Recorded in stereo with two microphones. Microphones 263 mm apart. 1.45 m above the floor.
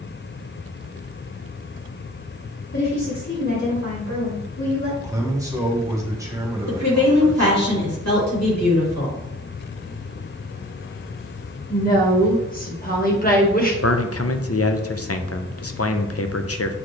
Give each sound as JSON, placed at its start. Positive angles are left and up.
{"t": 2.7, "sound": "a woman speaking", "side_deg": 65, "distance_m": 3.5}
{"t": 5.0, "sound": "a man speaking", "side_deg": -10, "distance_m": 1.5}
{"t": 6.7, "sound": "a woman speaking", "side_deg": 70, "distance_m": 3.0}
{"t": 11.7, "sound": "a woman speaking", "side_deg": 30, "distance_m": 1.7}
{"t": 13.8, "sound": "a man speaking", "side_deg": 55, "distance_m": 0.6}